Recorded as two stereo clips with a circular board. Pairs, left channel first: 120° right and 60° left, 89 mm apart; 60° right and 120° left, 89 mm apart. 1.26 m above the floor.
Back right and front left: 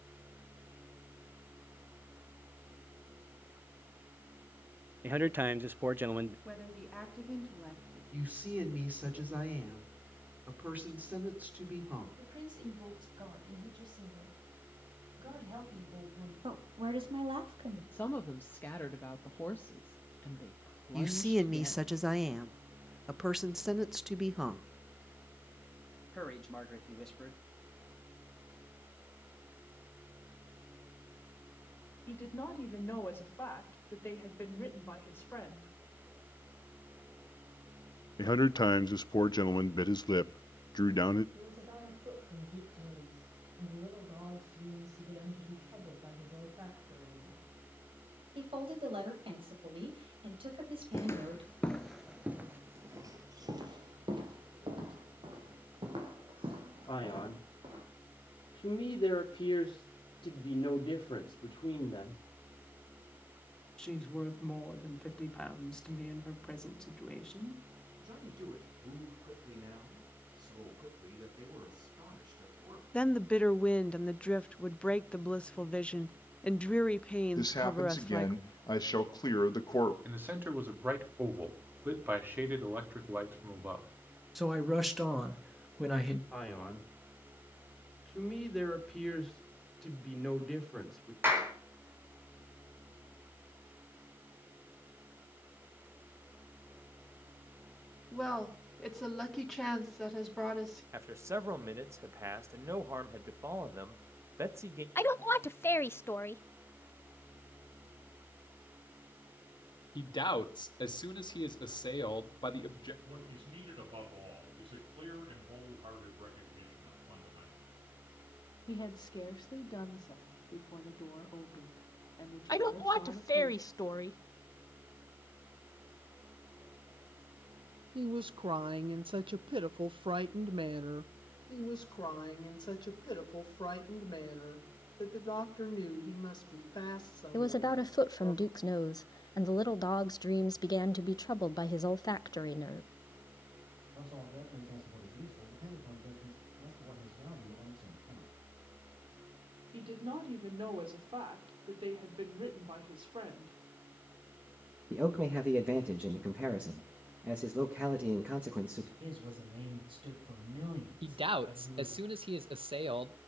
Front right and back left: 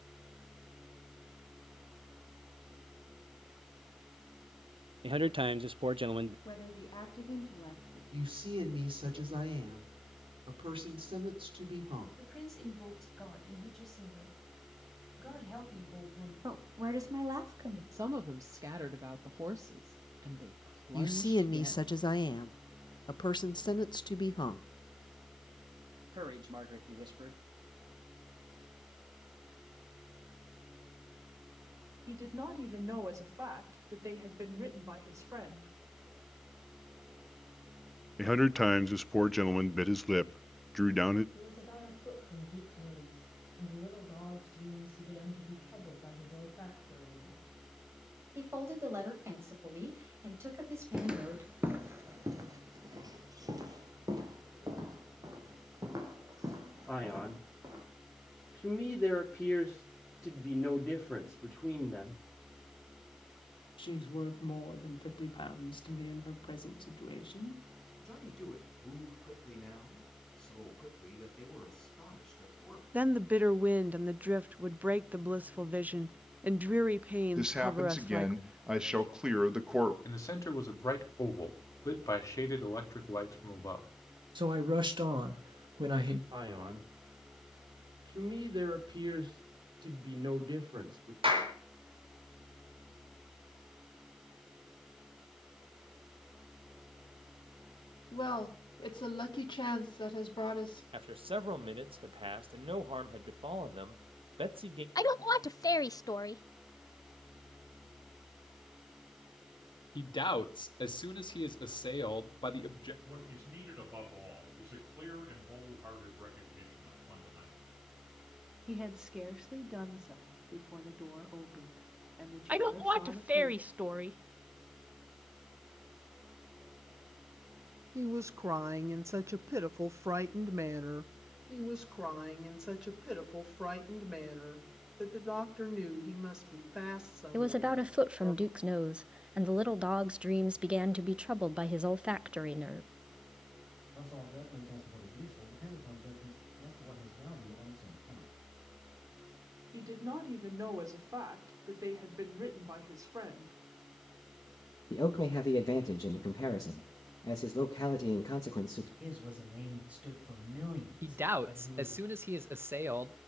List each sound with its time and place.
5.0 s a man speaking: 125° left, 0.5 m
6.5 s a woman speaking: 30° right, 3 m
8.1 s a woman speaking: 130° left, 4.5 m
12.2 s a woman speaking: 30° left, 7 m
16.4 s a woman speaking: 70° left, 3 m
17.9 s a woman speaking: 170° left, 1.1 m
20.9 s a woman speaking: 25° right, 0.9 m
26.1 s a man speaking: 155° left, 2 m
32.1 s a woman speaking: 175° left, 5 m
38.2 s a man speaking: 150° right, 0.7 m
41.4 s a woman speaking: 10° left, 6 m
48.4 s a woman speaking: 60° left, 6 m
50.9 s footsteps: 160° right, 1.7 m; by 57.8 s 65° left, 6 m
56.9 s a man speaking: 150° right, 3.5 m
63.8 s a woman speaking: 40° right, 3 m
68.0 s a man speaking: 25° left, 9.5 m
72.9 s a woman speaking: 175° left, 0.6 m
77.4 s a man speaking: 160° right, 2.0 m
80.0 s a man speaking: 5° right, 3 m
84.3 s a man speaking: 150° left, 1.8 m
86.3 s a man speaking: 155° left, 4 m
91.2 s a clap: 125° left, 4.5 m
98.1 s a woman speaking: 30° right, 3 m
100.9 s a man speaking: 120° left, 1.5 m
105.0 s a woman speaking: 70° right, 0.5 m
110.0 s a man speaking: 90° right, 1.7 m
113.0 s a man speaking: 50° left, 7 m
118.7 s a woman speaking: 160° right, 2 m
122.5 s a woman speaking: 165° right, 0.8 m
128.0 s a woman speaking: 65° left, 0.7 m
131.5 s a woman speaking: 155° right, 4 m
137.3 s a woman speaking: 160° right, 0.7 m
143.9 s a man speaking: 30° left, 6 m
149.7 s a woman speaking: 70° left, 3.5 m
154.9 s a man speaking: 15° right, 1.8 m
159.0 s a man speaking: 45° left, 7.5 m
161.0 s a man speaking: 55° left, 0.9 m